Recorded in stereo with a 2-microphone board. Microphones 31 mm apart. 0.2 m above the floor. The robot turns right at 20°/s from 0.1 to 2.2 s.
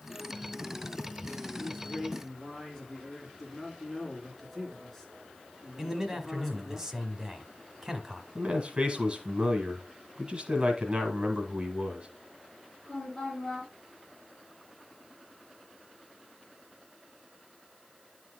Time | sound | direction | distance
1.6 | a man speaking | 10° right (ahead or behind) | 2.5 m
5.8 | a man speaking | 20° right (ahead or behind) | 1.0 m
8.3 | a man speaking | 40° right (ahead or behind) | 1.6 m
12.8 | a woman speaking | 15° left (ahead or behind) | 2.5 m